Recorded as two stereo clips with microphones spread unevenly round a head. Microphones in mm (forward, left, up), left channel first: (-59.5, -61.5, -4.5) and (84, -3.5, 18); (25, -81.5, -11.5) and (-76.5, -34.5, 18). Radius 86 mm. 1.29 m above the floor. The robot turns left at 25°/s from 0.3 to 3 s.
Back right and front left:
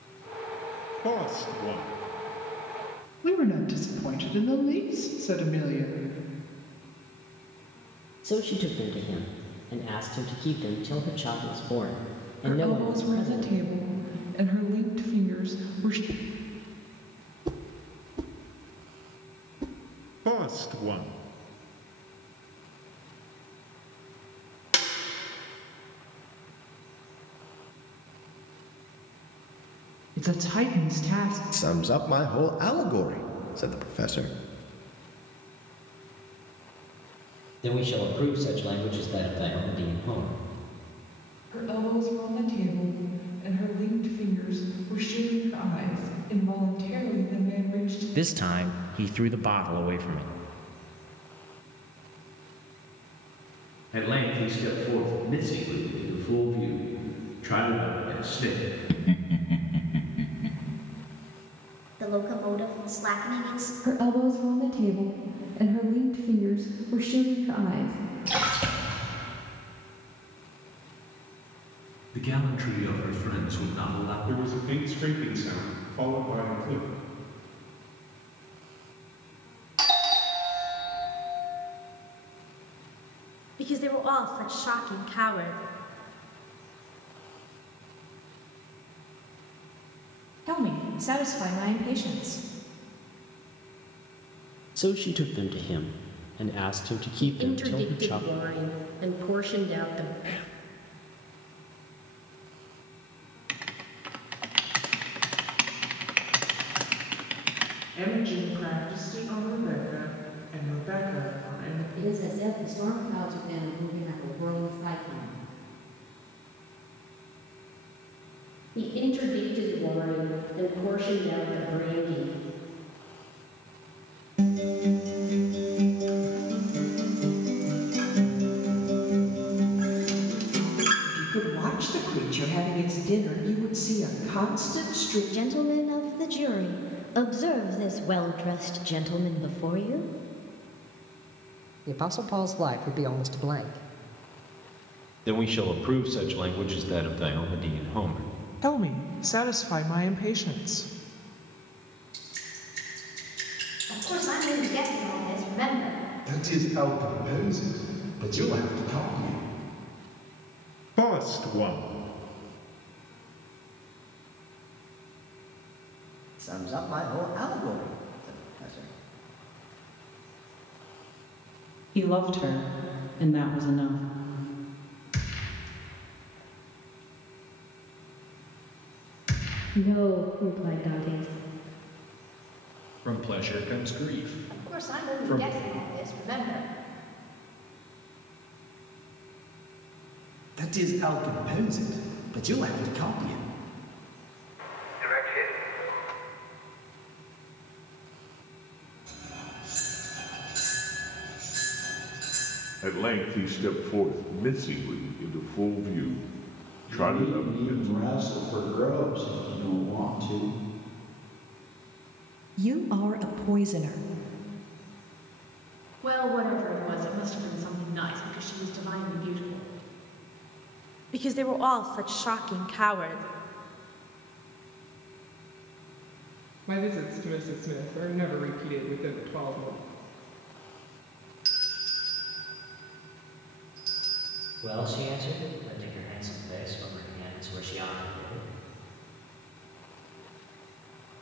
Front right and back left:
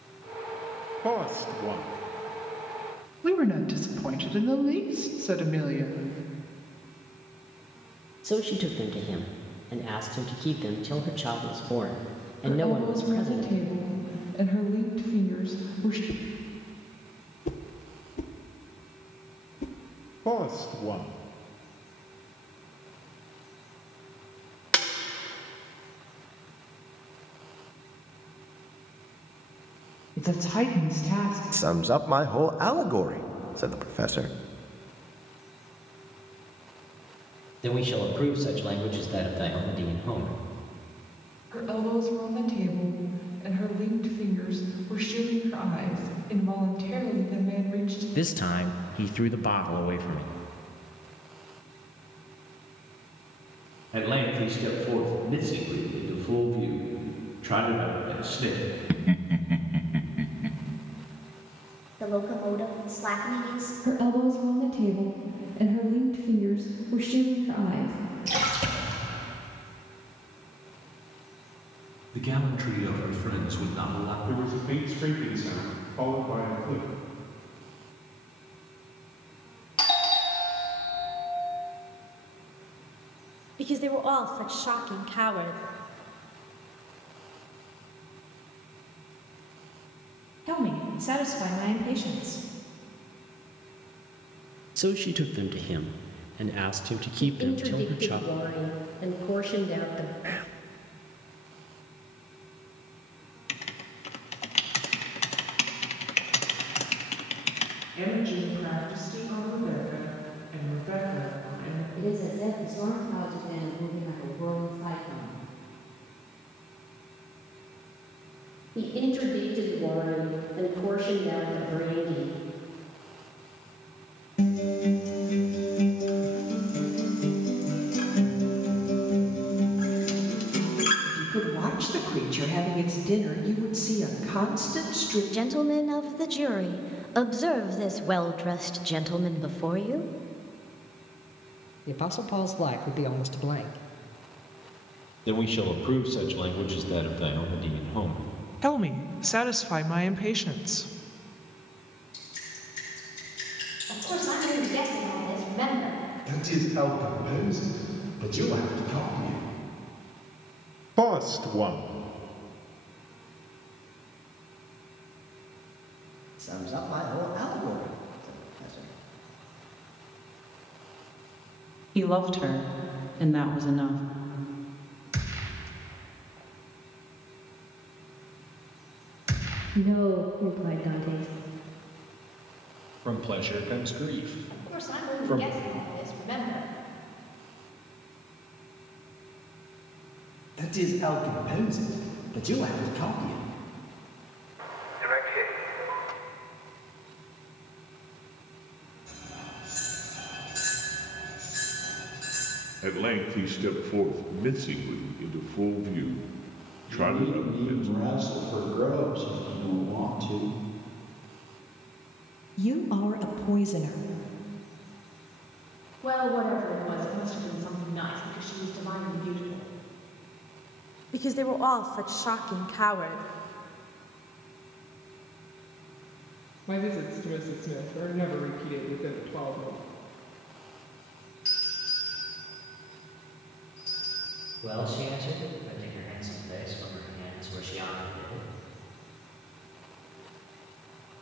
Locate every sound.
1.0 s a man speaking: 120° right, 0.9 m; by 1.9 s 140° right, 0.9 m
3.2 s a woman speaking: 120° right, 1.6 m
8.2 s a man speaking: 110° right, 1.0 m
12.4 s a woman speaking: 30° left, 1.5 m
16.1 s a whoosh: 40° right, 0.6 m
20.2 s a man speaking: 40° left, 0.6 m
24.7 s a snare drum: 110° right, 1.4 m
30.2 s a woman speaking: 50° left, 1.4 m
31.5 s a man speaking: 130° right, 0.6 m
37.6 s a man speaking: 110° right, 3 m
41.5 s a woman speaking: 120° right, 4.5 m
48.1 s a man speaking: 10° right, 0.6 m
53.9 s a man speaking: 170° right, 2.5 m
58.9 s laughter: 120° right, 0.9 m
62.0 s a woman speaking: 55° left, 1.6 m
63.8 s a woman speaking: 100° left, 0.9 m
68.3 s a splash: 105° left, 1.2 m
72.1 s a man speaking: 165° right, 3.5 m
74.3 s a man speaking: 75° left, 5 m
79.8 s a doorbell: 45° right, 1.4 m
83.6 s a woman speaking: 170° right, 0.7 m
90.5 s a woman speaking: 95° left, 1.5 m
94.8 s a man speaking: 140° left, 0.6 m
97.2 s a woman speaking: 20° left, 1.2 m
100.2 s whispering: 125° right, 0.6 m
103.5 s writing: 55° right, 0.6 m
108.0 s a woman speaking: 115° left, 3 m
112.0 s a woman speaking: 50° left, 5 m
118.8 s a woman speaking: 140° right, 3.5 m
124.4 s a guitar: 20° right, 1.1 m
131.1 s a woman speaking: 115° right, 1.8 m
135.3 s a woman speaking: 115° right, 0.9 m
141.9 s a man speaking: 45° right, 0.7 m
145.3 s a man speaking: 60° right, 1.3 m
148.6 s a woman speaking: 100° right, 0.6 m
152.1 s dripping: 15° left, 5 m
153.9 s a woman speaking: straight behind, 5.5 m
156.3 s a man speaking: 95° left, 3 m
161.0 s a man speaking: 150° right, 0.8 m
166.4 s a man speaking: 100° left, 1.6 m
171.9 s a woman speaking: 120° right, 2.0 m
175.1 s a gunshot: 175° right, 1.4 m
179.8 s a woman speaking: 150° left, 0.8 m
183.1 s a man speaking: 160° right, 1.6 m
184.5 s a woman speaking: 45° right, 3 m
190.6 s a man speaking: 25° left, 1.9 m
194.6 s a man speaking: 145° right, 1.7 m
199.1 s cutlery clinking: 85° left, 5.5 m
202.8 s a man speaking: 125° left, 0.8 m
206.9 s a man speaking: 155° left, 4 m
212.6 s a woman speaking: 15° right, 1.1 m
216.0 s a woman speaking: 40° left, 2.5 m
221.1 s a woman speaking: 75° right, 0.8 m
226.7 s a woman speaking: 5° left, 1.1 m
231.4 s a doorbell: 55° left, 3.5 m
234.6 s a man speaking: 90° left, 4 m